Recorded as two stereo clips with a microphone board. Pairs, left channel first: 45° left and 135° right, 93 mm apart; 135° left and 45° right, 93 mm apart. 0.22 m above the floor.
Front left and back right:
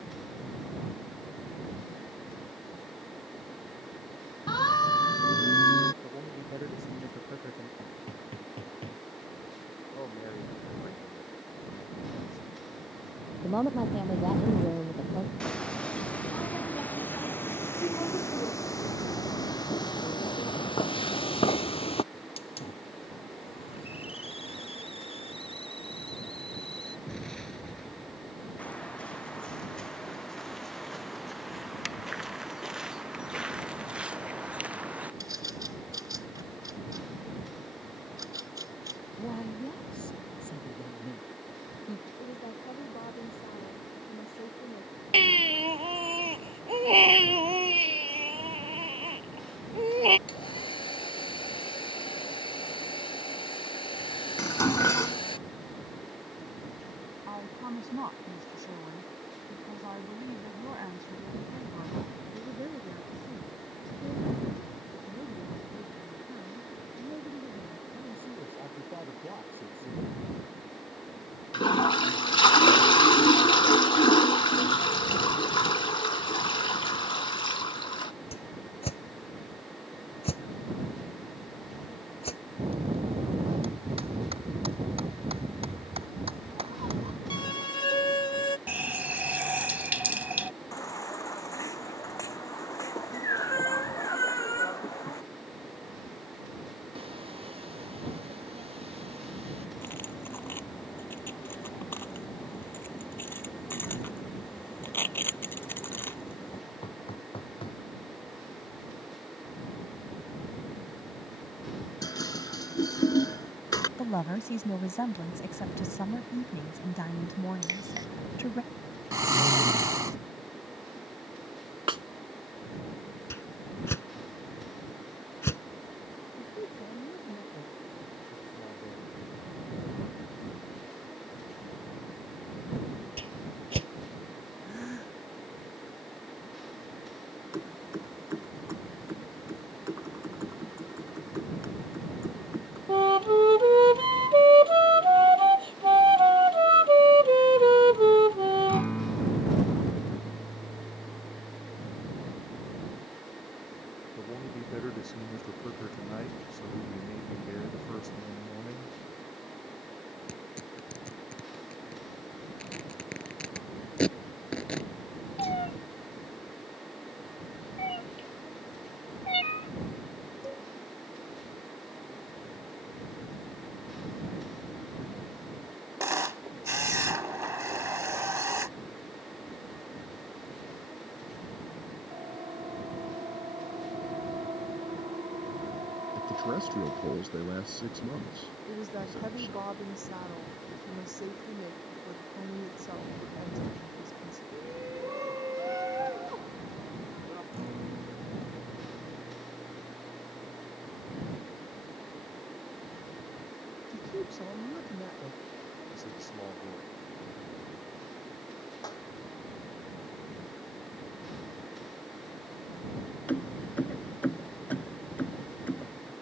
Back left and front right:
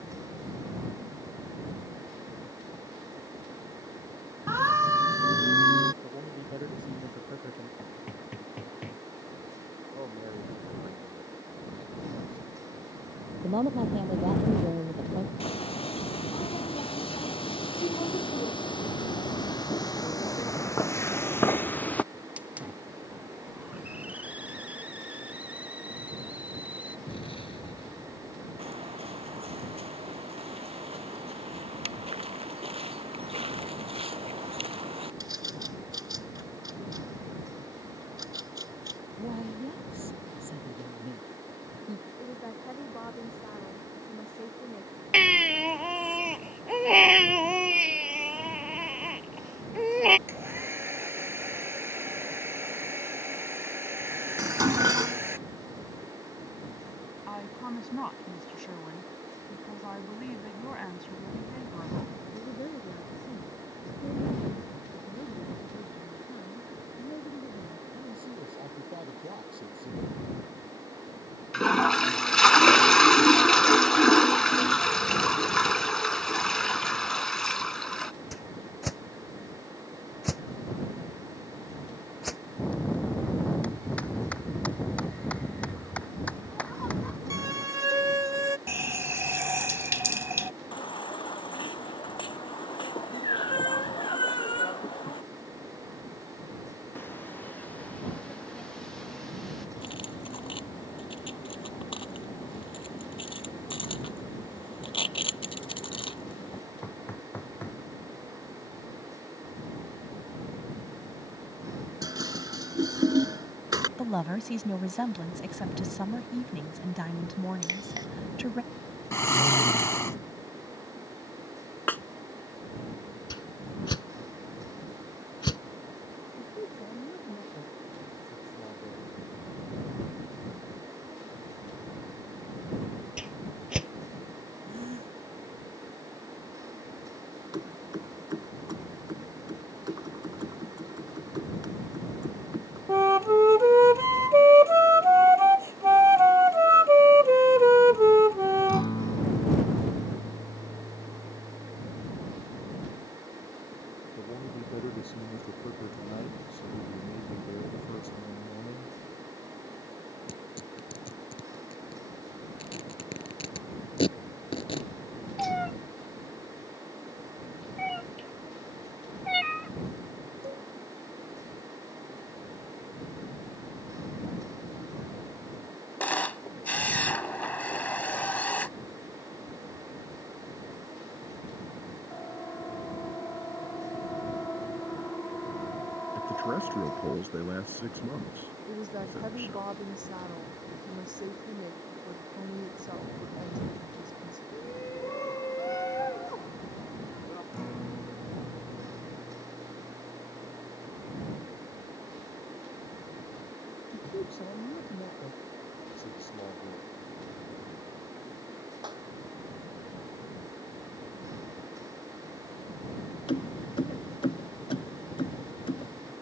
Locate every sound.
4.5 s a siren: 15° left; by 5.9 s straight ahead
6.0 s a man speaking: 85° right
7.8 s knocking: 120° right
9.9 s a man speaking: 10° right
13.4 s a woman speaking: 45° right
15.4 s footsteps: 125° left; by 22.0 s 60° left
22.1 s a hiss: 30° left
27.1 s an explosion: 130° left
28.6 s footsteps: 30° right; by 35.1 s 60° right
35.2 s a bird: 90° right
39.2 s a woman speaking: 35° right
42.2 s a woman speaking: 55° left
45.1 s a baby crying: 125° right
50.3 s a hair dryer: 20° left
54.4 s dishes clattering: 5° right
57.3 s a woman speaking: 145° right
62.3 s a woman speaking: 175° left
67.9 s a man speaking: 65° right
71.5 s a toilet flushing: 55° left
78.3 s a whoosh: 45° left
82.6 s a bell: 145° right
87.3 s a violin: 10° left
88.7 s a running tap: 80° right
90.7 s a baby crying: 100° left
97.0 s footsteps: 155° right; by 99.7 s 135° right
99.8 s cutlery clinking: 110° left
106.5 s knocking: 70° left
112.0 s dishes clattering: straight ahead
114.0 s a woman speaking: 50° left
117.6 s dripping: 90° right
119.1 s snoring: 175° right
121.9 s a snare drum: 155° right
123.3 s a whoosh: 105° left
126.3 s a man speaking: 85° left
133.2 s a whoosh: 125° right
134.6 s a gasp: 45° right
137.5 s keys jangling: 80° right
142.9 s a flute: 105° right
148.7 s a guitar: 115° left
154.2 s a man speaking: 130° left
160.3 s tearing paper: 125° left
165.4 s a cat meowing: 45° left
170.4 s a cowbell: 50° right
176.0 s a camera shutter: 165° right
182.1 s a siren: 155° right; by 187.2 s 145° right
186.2 s a man speaking: 110° right
188.7 s a woman speaking: 85° right
194.5 s a shout: straight behind
197.5 s a guitar: 140° right
203.9 s a man speaking: 135° left
208.8 s a clap: 5° right
213.3 s keys jangling: 120° left